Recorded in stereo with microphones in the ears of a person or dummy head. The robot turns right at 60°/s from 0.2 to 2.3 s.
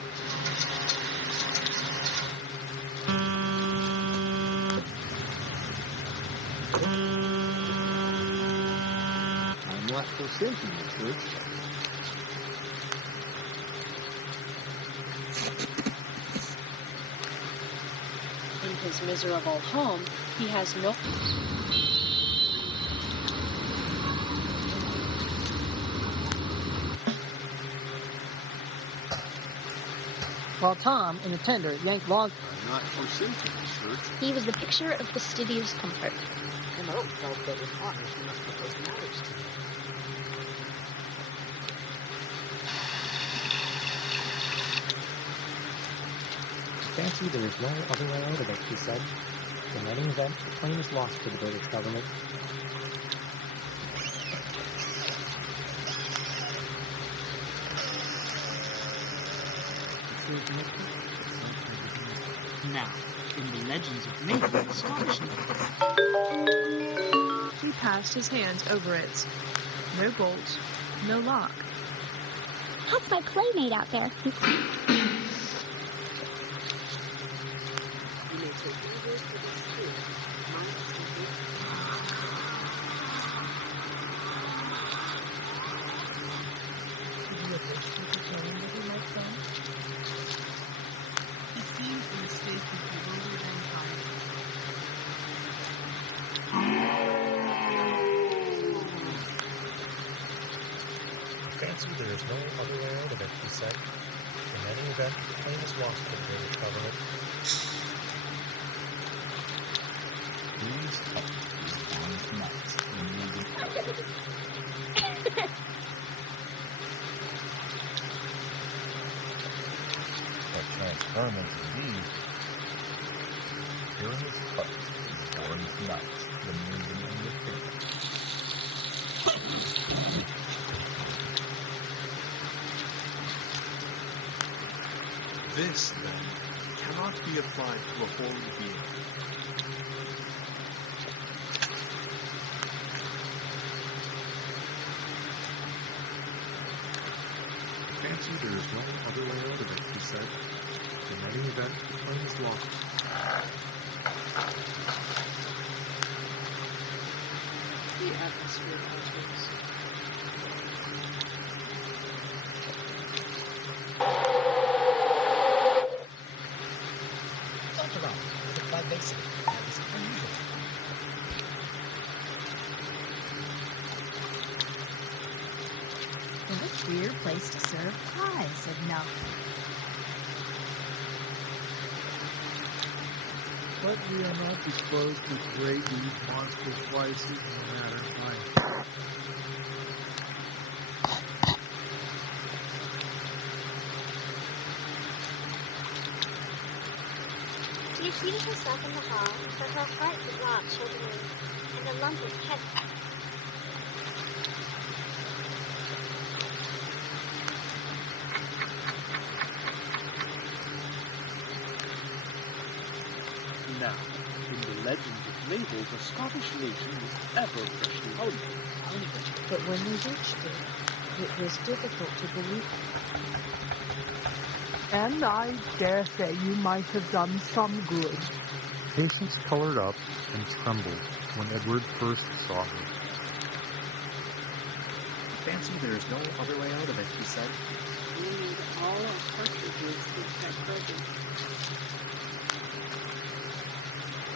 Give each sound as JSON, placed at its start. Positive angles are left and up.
{"t": 3.1, "sound": "a phone buzzing", "side_deg": -75}
{"t": 9.7, "sound": "a man speaking", "side_deg": -25}
{"t": 15.1, "sound": "tape being pulled", "side_deg": -55}
{"t": 18.6, "sound": "a woman speaking", "side_deg": 25}
{"t": 21.0, "sound": "a car horn", "side_deg": -30}
{"t": 27.1, "sound": "a snare drum", "side_deg": -70}
{"t": 29.1, "sound": "a door slam", "side_deg": -25}
{"t": 30.6, "sound": "a man speaking", "side_deg": -20}
{"t": 32.4, "sound": "a man speaking", "side_deg": 85}
{"t": 34.2, "sound": "a woman speaking", "side_deg": 5}
{"t": 36.8, "sound": "a man speaking", "side_deg": 0}
{"t": 42.7, "sound": "a running tap", "side_deg": -5}
{"t": 46.8, "sound": "a man speaking", "side_deg": 35}
{"t": 53.6, "sound": "a squeak", "side_deg": -40}
{"t": 60.1, "sound": "a man speaking", "side_deg": -90}
{"t": 62.6, "sound": "a man speaking", "side_deg": 0}
{"t": 64.3, "sound": "writing", "side_deg": 40}
{"t": 65.8, "sound": "a ringtone", "side_deg": -10}
{"t": 67.6, "sound": "a woman speaking", "side_deg": -65}
{"t": 72.9, "sound": "a woman speaking", "side_deg": -25}
{"t": 74.4, "sound": "throat clearing", "side_deg": 50}
{"t": 78.3, "sound": "a woman speaking", "side_deg": -75}
{"t": 81.5, "sound": "a zipper", "side_deg": -70}
{"t": 87.3, "sound": "a woman speaking", "side_deg": -75}
{"t": 91.5, "sound": "a woman speaking", "side_deg": -80}
{"t": 96.5, "sound": "a scream", "side_deg": 45}
{"t": 101.5, "sound": "a man speaking", "side_deg": -55}
{"t": 107.4, "sound": "breaking glass", "side_deg": -65}
{"t": 110.6, "sound": "a man speaking", "side_deg": -40}
{"t": 113.5, "sound": "a cough", "side_deg": -10}
{"t": 120.5, "sound": "a man speaking", "side_deg": -45}
{"t": 124.0, "sound": "a man speaking", "side_deg": -20}
{"t": 127.8, "sound": "a running tap", "side_deg": -35}
{"t": 129.2, "sound": "a dog barking", "side_deg": -80}
{"t": 135.5, "sound": "a man speaking", "side_deg": 75}
{"t": 141.5, "sound": "crushing", "side_deg": -85}
{"t": 147.9, "sound": "a man speaking", "side_deg": -65}
{"t": 152.8, "sound": "a crack", "side_deg": 15}
{"t": 158.0, "sound": "a woman speaking", "side_deg": 80}
{"t": 164.0, "sound": "a whoosh", "side_deg": 5}
{"t": 167.7, "sound": "a man speaking", "side_deg": 40}
{"t": 169.5, "sound": "a pop", "side_deg": 15}
{"t": 171.3, "sound": "a door slam", "side_deg": 0}
{"t": 176.5, "sound": "a woman speaking", "side_deg": 65}
{"t": 179.2, "sound": "a cupboard door", "side_deg": -25}
{"t": 183.8, "sound": "a man speaking", "side_deg": -70}
{"t": 188.6, "sound": "a gunshot", "side_deg": -15}
{"t": 191.0, "sound": "writing", "side_deg": 15}
{"t": 197.9, "sound": "a woman speaking", "side_deg": 40}
{"t": 202.8, "sound": "a rattle", "side_deg": 5}
{"t": 208.3, "sound": "ticking", "side_deg": -55}
{"t": 213.7, "sound": "a man speaking", "side_deg": 30}
{"t": 218.2, "sound": "a man speaking", "side_deg": 30}
{"t": 219.5, "sound": "a woman speaking", "side_deg": 15}
{"t": 222.7, "sound": "knocking", "side_deg": -65}
{"t": 224.9, "sound": "a woman speaking", "side_deg": 10}
{"t": 229.0, "sound": "a man speaking", "side_deg": -20}
{"t": 235.3, "sound": "a man speaking", "side_deg": 70}
{"t": 238.1, "sound": "a woman speaking", "side_deg": -45}